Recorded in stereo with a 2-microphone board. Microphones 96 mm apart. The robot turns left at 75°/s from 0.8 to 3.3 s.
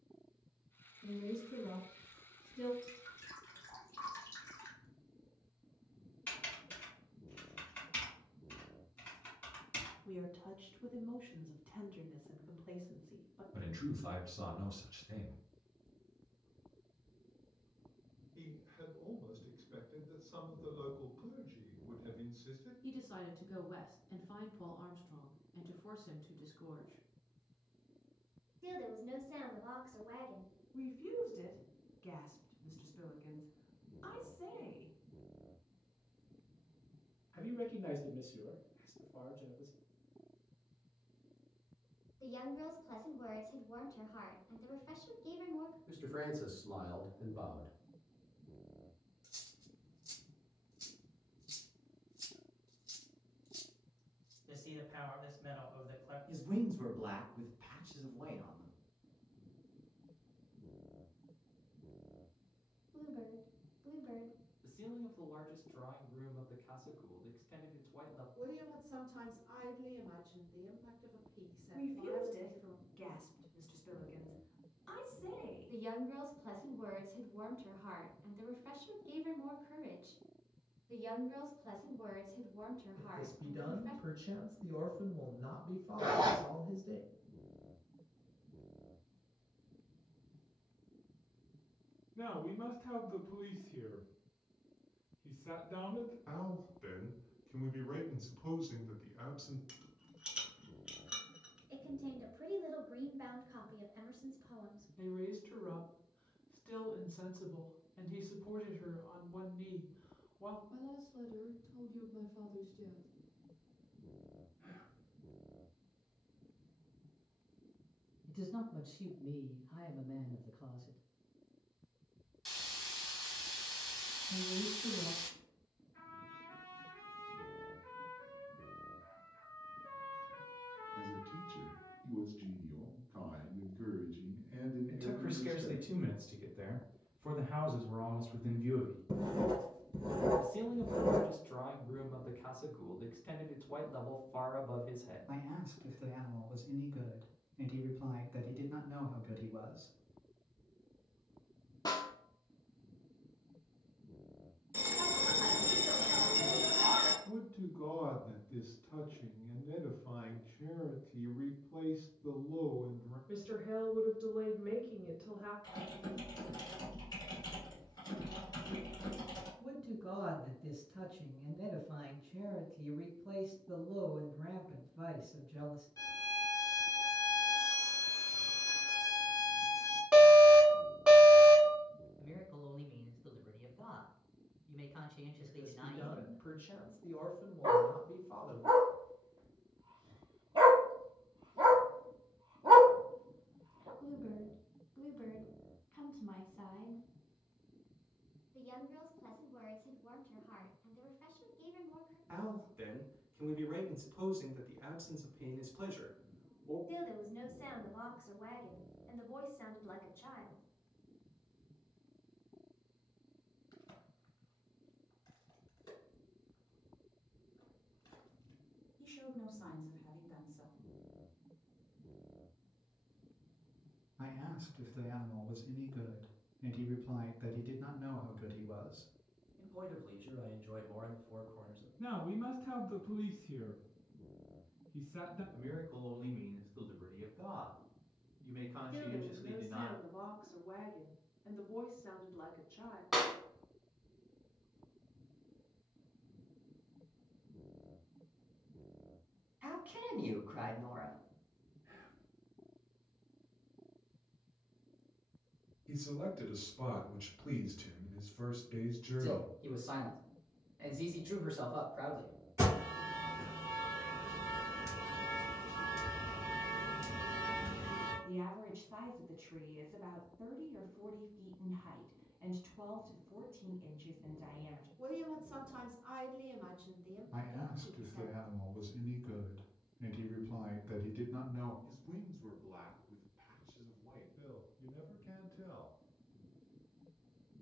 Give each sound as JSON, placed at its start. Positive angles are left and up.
{"t": 1.0, "sound": "a woman speaking", "side_deg": 40, "distance_m": 1.9}
{"t": 2.8, "sound": "dripping", "side_deg": 55, "distance_m": 1.8}
{"t": 6.3, "sound": "typing on a keyboard", "side_deg": 20, "distance_m": 1.7}
{"t": 10.1, "sound": "a woman speaking", "side_deg": -15, "distance_m": 1.1}
{"t": 13.5, "sound": "a man speaking", "side_deg": -45, "distance_m": 1.9}
{"t": 18.4, "sound": "a man speaking", "side_deg": -40, "distance_m": 1.7}
{"t": 22.8, "sound": "a woman speaking", "side_deg": 35, "distance_m": 1.9}
{"t": 28.6, "sound": "a woman speaking", "side_deg": -40, "distance_m": 1.9}
{"t": 30.7, "sound": "a woman speaking", "side_deg": 30, "distance_m": 1.4}
{"t": 37.3, "sound": "a man speaking", "side_deg": 30, "distance_m": 1.4}
{"t": 42.2, "sound": "a woman speaking", "side_deg": 45, "distance_m": 1.3}
{"t": 45.9, "sound": "a man speaking", "side_deg": -30, "distance_m": 1.5}
{"t": 49.2, "sound": "a dropped coin", "side_deg": -50, "distance_m": 1.3}
{"t": 54.5, "sound": "a man speaking", "side_deg": -45, "distance_m": 1.5}
{"t": 56.3, "sound": "a man speaking", "side_deg": -30, "distance_m": 1.8}
{"t": 62.9, "sound": "a woman speaking", "side_deg": -35, "distance_m": 1.3}
{"t": 64.6, "sound": "a man speaking", "side_deg": 20, "distance_m": 1.7}
{"t": 68.3, "sound": "a woman speaking", "side_deg": -45, "distance_m": 1.5}
{"t": 71.7, "sound": "a woman speaking", "side_deg": 10, "distance_m": 1.2}
{"t": 75.7, "sound": "a woman speaking", "side_deg": -30, "distance_m": 1.2}
{"t": 80.9, "sound": "a woman speaking", "side_deg": -50, "distance_m": 2.0}
{"t": 83.0, "sound": "a man speaking", "side_deg": -45, "distance_m": 1.7}
{"t": 86.0, "sound": "a zipper", "side_deg": -60, "distance_m": 0.9}
{"t": 92.2, "sound": "a man speaking", "side_deg": 30, "distance_m": 1.4}
{"t": 96.3, "sound": "a man speaking", "side_deg": 5, "distance_m": 1.5}
{"t": 99.7, "sound": "a rattle", "side_deg": -10, "distance_m": 0.9}
{"t": 101.7, "sound": "a woman speaking", "side_deg": -40, "distance_m": 1.5}
{"t": 105.0, "sound": "a woman speaking", "side_deg": 15, "distance_m": 1.0}
{"t": 110.7, "sound": "a woman speaking", "side_deg": 40, "distance_m": 1.3}
{"t": 114.6, "sound": "whispering", "side_deg": 10, "distance_m": 1.5}
{"t": 118.3, "sound": "a man speaking", "side_deg": 10, "distance_m": 1.6}
{"t": 122.5, "sound": "frying", "side_deg": 5, "distance_m": 1.2}
{"t": 124.3, "sound": "a woman speaking", "side_deg": 40, "distance_m": 1.9}
{"t": 125.9, "sound": "a trumpet", "side_deg": 35, "distance_m": 1.9}
{"t": 130.9, "sound": "a man speaking", "side_deg": -25, "distance_m": 1.8}
{"t": 134.9, "sound": "a man speaking", "side_deg": -15, "distance_m": 1.2}
{"t": 139.1, "sound": "writing", "side_deg": -55, "distance_m": 1.6}
{"t": 140.4, "sound": "a man speaking", "side_deg": 20, "distance_m": 1.3}
{"t": 145.3, "sound": "a man speaking", "side_deg": -25, "distance_m": 1.3}
{"t": 151.8, "sound": "a snare drum", "side_deg": 50, "distance_m": 0.8}
{"t": 154.7, "sound": "a bell", "side_deg": -25, "distance_m": 0.6}
{"t": 157.2, "sound": "a man speaking", "side_deg": 20, "distance_m": 1.4}
{"t": 163.3, "sound": "a woman speaking", "side_deg": -10, "distance_m": 1.5}
{"t": 165.6, "sound": "typing on a keyboard", "side_deg": 50, "distance_m": 1.4}
{"t": 169.6, "sound": "a man speaking", "side_deg": -5, "distance_m": 1.6}
{"t": 176.0, "sound": "a violin", "side_deg": 40, "distance_m": 1.3}
{"t": 180.1, "sound": "an alarm", "side_deg": -10, "distance_m": 0.9}
{"t": 182.2, "sound": "a man speaking", "side_deg": 5, "distance_m": 1.1}
{"t": 185.4, "sound": "a man speaking", "side_deg": 25, "distance_m": 1.1}
{"t": 187.6, "sound": "a dog barking", "side_deg": -70, "distance_m": 1.2}
{"t": 194.0, "sound": "a woman speaking", "side_deg": 20, "distance_m": 1.0}
{"t": 198.5, "sound": "a woman speaking", "side_deg": 15, "distance_m": 1.1}
{"t": 202.3, "sound": "a man speaking", "side_deg": -25, "distance_m": 1.7}
{"t": 206.9, "sound": "a woman speaking", "side_deg": 25, "distance_m": 1.1}
{"t": 213.7, "sound": "a crack", "side_deg": 45, "distance_m": 1.8}
{"t": 219.0, "sound": "a woman speaking", "side_deg": 20, "distance_m": 1.7}
{"t": 224.2, "sound": "a man speaking", "side_deg": -25, "distance_m": 1.7}
{"t": 229.6, "sound": "a man speaking", "side_deg": -20, "distance_m": 1.2}
{"t": 232.0, "sound": "a man speaking", "side_deg": 10, "distance_m": 1.6}
{"t": 235.5, "sound": "a man speaking", "side_deg": -30, "distance_m": 1.1}
{"t": 238.9, "sound": "a woman speaking", "side_deg": 30, "distance_m": 1.6}
{"t": 243.1, "sound": "a clap", "side_deg": 0, "distance_m": 0.9}
{"t": 249.6, "sound": "a woman speaking", "side_deg": -20, "distance_m": 1.0}
{"t": 251.8, "sound": "whispering", "side_deg": -30, "distance_m": 1.7}
{"t": 255.9, "sound": "a man speaking", "side_deg": 15, "distance_m": 1.8}
{"t": 259.2, "sound": "a man speaking", "side_deg": -20, "distance_m": 1.3}
{"t": 262.6, "sound": "an alarm", "side_deg": -35, "distance_m": 2.0}
{"t": 268.2, "sound": "a woman speaking", "side_deg": -30, "distance_m": 1.8}
{"t": 275.0, "sound": "a woman speaking", "side_deg": -15, "distance_m": 1.3}
{"t": 277.3, "sound": "a man speaking", "side_deg": -25, "distance_m": 1.8}
{"t": 281.8, "sound": "a man speaking", "side_deg": -25, "distance_m": 1.2}
{"t": 284.4, "sound": "a man speaking", "side_deg": 35, "distance_m": 1.8}